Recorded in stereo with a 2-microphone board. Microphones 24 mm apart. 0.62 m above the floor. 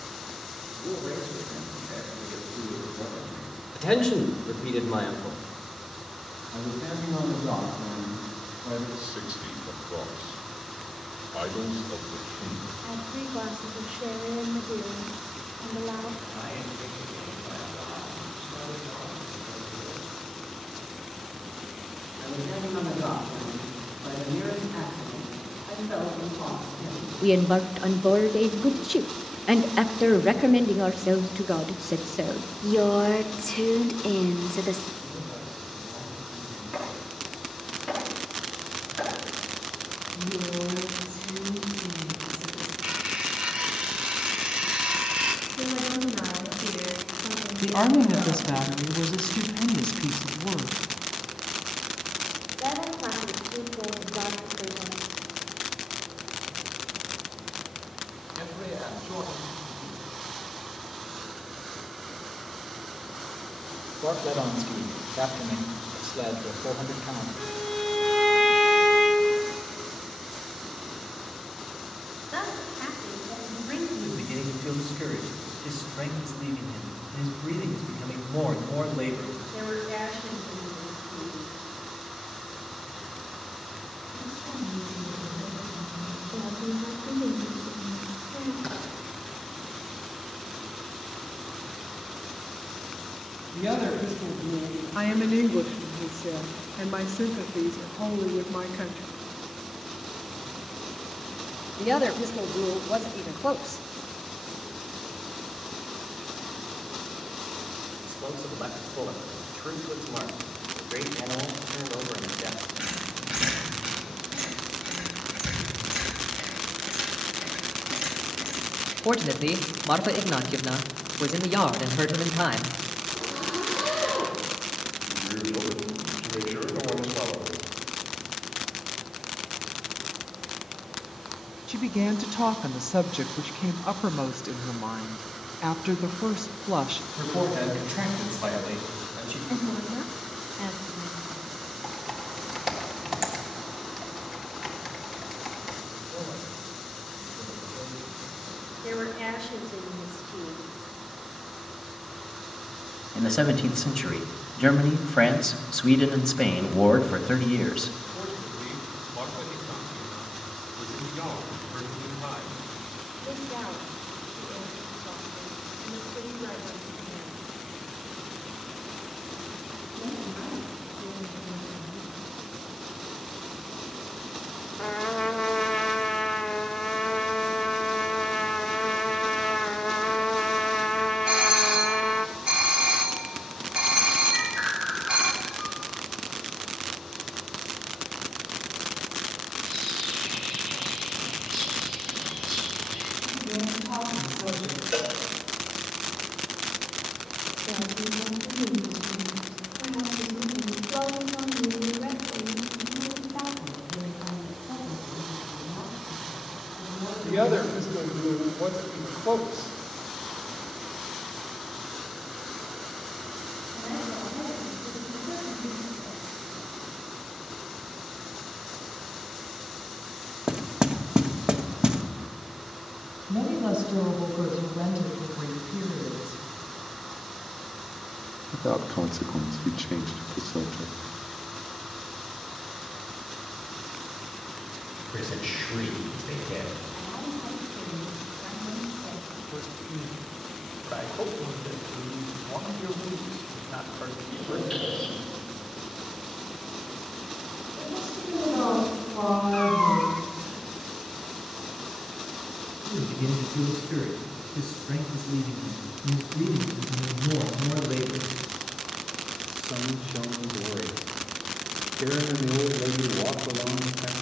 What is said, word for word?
Your race was necessary to get through the water. Attention, repeated my uncle. I was standing on the dock when Private sixty across. Idols of the Kingdom. I had three glasses of sherry and Madeira, and allowed. I intoxicated by a laugh, started off with the door. I was standing on the dock when, by the merest accident, I fell from Hawke's Head. We embarked on board a good ship, and after recommending ourselves to God, said so. You're tuned in to the... The arming of this battery was a stupendous piece of work. Seven planted two pairs of glasses per one. Every absorbent. Bart led on ski, captaining a sledge of four hundred pounds. He was beginning to feel discouraged. His strength was leaving him, and his breathing was becoming more and more labored. There were gashes in his feet. The other pistol blew. I am an Englishman, he said, and my sympathies are wholly with my country. The other pistol duel wasn't even close. Explosive electric bullet true to its mark. The great animal turned over in death. Fortunately, Marfa Ignatyevna was in the yard and heard him in time. Rears over. She made sure no one was following. She began to talk on the subject which came uppermost in her mind. After the first flush, her forehead contracted slightly, and she... And Martha? Absolutely. There were ashes in his tea. In the seventeenth century, Germany, France, Sweden, and Spain warred for thirty years. Fortunately, Marfa Ignatyevna was in the yard and heard him in time. This galley, she answered softly, and a pretty red one to the hand. The other pistol duel wasn't even close. Many less durable goods were rented for brief periods. Without consequence, he changed the subject. Chris had shrieked as they hit. First communion. But I hope one day to lose one of your roots is not part of the original. It must have been about five. He was beginning to feel discouraged. His strength was leaving him, and his breathing was becoming more and more labored. The sun shone glorious. Karen and the old lady walked along the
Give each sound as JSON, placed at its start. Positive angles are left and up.
{"t": 0.8, "sound": "a man speaking", "side_deg": -5, "distance_m": 7.5}
{"t": 3.8, "sound": "a man speaking", "side_deg": 20, "distance_m": 2.5}
{"t": 6.5, "sound": "a man speaking", "side_deg": -30, "distance_m": 5.0}
{"t": 9.0, "sound": "a man speaking", "side_deg": -30, "distance_m": 2.5}
{"t": 12.8, "sound": "a woman speaking", "side_deg": -55, "distance_m": 1.6}
{"t": 16.2, "sound": "a man speaking", "side_deg": -40, "distance_m": 7.5}
{"t": 22.2, "sound": "a man speaking", "side_deg": 5, "distance_m": 6.0}
{"t": 27.2, "sound": "a woman speaking", "side_deg": -5, "distance_m": 0.8}
{"t": 32.6, "sound": "a woman speaking", "side_deg": 20, "distance_m": 0.6}
{"t": 35.0, "sound": "a man speaking", "side_deg": -35, "distance_m": 8.5}
{"t": 36.7, "sound": "chopping", "side_deg": 5, "distance_m": 6.5}
{"t": 40.1, "sound": "a woman speaking", "side_deg": -60, "distance_m": 8.0}
{"t": 42.8, "sound": "cutlery clinking", "side_deg": -60, "distance_m": 1.2}
{"t": 45.5, "sound": "a woman speaking", "side_deg": -25, "distance_m": 6.5}
{"t": 47.6, "sound": "a woman speaking", "side_deg": 45, "distance_m": 1.0}
{"t": 52.5, "sound": "a woman speaking", "side_deg": -60, "distance_m": 2.5}
{"t": 58.4, "sound": "a man speaking", "side_deg": -60, "distance_m": 3.0}
{"t": 64.0, "sound": "a man speaking", "side_deg": -40, "distance_m": 1.9}
{"t": 67.4, "sound": "a violin", "side_deg": 20, "distance_m": 5.0}
{"t": 72.3, "sound": "a woman speaking", "side_deg": 10, "distance_m": 4.0}
{"t": 74.0, "sound": "a man speaking", "side_deg": 0, "distance_m": 3.0}
{"t": 79.5, "sound": "a woman speaking", "side_deg": 0, "distance_m": 3.5}
{"t": 84.1, "sound": "a woman speaking", "side_deg": -50, "distance_m": 6.0}
{"t": 86.3, "sound": "a woman speaking", "side_deg": -5, "distance_m": 2.5}
{"t": 88.6, "sound": "writing", "side_deg": 35, "distance_m": 7.5}
{"t": 93.5, "sound": "a woman speaking", "side_deg": -30, "distance_m": 4.0}
{"t": 95.0, "sound": "a woman speaking", "side_deg": 5, "distance_m": 0.9}
{"t": 101.8, "sound": "a woman speaking", "side_deg": 5, "distance_m": 0.9}
{"t": 108.0, "sound": "a man speaking", "side_deg": -55, "distance_m": 3.0}
{"t": 112.8, "sound": "a squeak", "side_deg": -45, "distance_m": 3.5}
{"t": 119.0, "sound": "a man speaking", "side_deg": -20, "distance_m": 1.0}
{"t": 123.2, "sound": "a zipper", "side_deg": -5, "distance_m": 9.0}
{"t": 125.0, "sound": "a man speaking", "side_deg": -5, "distance_m": 3.5}
{"t": 131.7, "sound": "a woman speaking", "side_deg": -20, "distance_m": 0.6}
{"t": 137.2, "sound": "a man speaking", "side_deg": -60, "distance_m": 3.5}
{"t": 139.5, "sound": "a woman speaking", "side_deg": -20, "distance_m": 1.2}
{"t": 141.8, "sound": "typing on a keyboard", "side_deg": -10, "distance_m": 1.7}
{"t": 145.9, "sound": "a man speaking", "side_deg": -5, "distance_m": 3.5}
{"t": 148.8, "sound": "a woman speaking", "side_deg": 10, "distance_m": 2.5}
{"t": 153.2, "sound": "a man speaking", "side_deg": 25, "distance_m": 1.1}
{"t": 158.1, "sound": "a man speaking", "side_deg": -5, "distance_m": 3.5}
{"t": 163.2, "sound": "a woman speaking", "side_deg": -10, "distance_m": 2.0}
{"t": 169.9, "sound": "a woman speaking", "side_deg": 30, "distance_m": 8.0}
{"t": 174.8, "sound": "a trumpet", "side_deg": 25, "distance_m": 1.2}
{"t": 181.3, "sound": "a doorbell", "side_deg": -50, "distance_m": 1.5}
{"t": 184.3, "sound": "a bird", "side_deg": 5, "distance_m": 5.5}
{"t": 189.6, "sound": "a bird", "side_deg": -20, "distance_m": 5.5}
{"t": 193.2, "sound": "a woman speaking", "side_deg": -40, "distance_m": 6.5}
{"t": 194.9, "sound": "a cowbell", "side_deg": -35, "distance_m": 2.5}
{"t": 197.7, "sound": "a woman speaking", "side_deg": -50, "distance_m": 4.0}
{"t": 202.9, "sound": "a woman speaking", "side_deg": 35, "distance_m": 4.5}
{"t": 207.2, "sound": "a woman speaking", "side_deg": -30, "distance_m": 2.5}
{"t": 213.7, "sound": "a woman speaking", "side_deg": 0, "distance_m": 7.0}
{"t": 220.5, "sound": "knocking", "side_deg": -40, "distance_m": 0.8}
{"t": 223.3, "sound": "a woman speaking", "side_deg": -60, "distance_m": 4.0}
{"t": 228.5, "sound": "a man speaking", "side_deg": 5, "distance_m": 0.9}
{"t": 235.1, "sound": "a man speaking", "side_deg": 15, "distance_m": 7.5}
{"t": 236.9, "sound": "a woman speaking", "side_deg": 0, "distance_m": 5.5}
{"t": 239.5, "sound": "a man speaking", "side_deg": 20, "distance_m": 1.8}
{"t": 240.8, "sound": "a man speaking", "side_deg": 5, "distance_m": 3.0}
{"t": 244.3, "sound": "a squeak", "side_deg": 10, "distance_m": 4.0}
{"t": 247.8, "sound": "a woman speaking", "side_deg": -50, "distance_m": 5.0}
{"t": 249.5, "sound": "a cat meowing", "side_deg": 35, "distance_m": 3.5}
{"t": 252.9, "sound": "a man speaking", "side_deg": 35, "distance_m": 6.0}
{"t": 259.4, "sound": "a man speaking", "side_deg": -35, "distance_m": 1.4}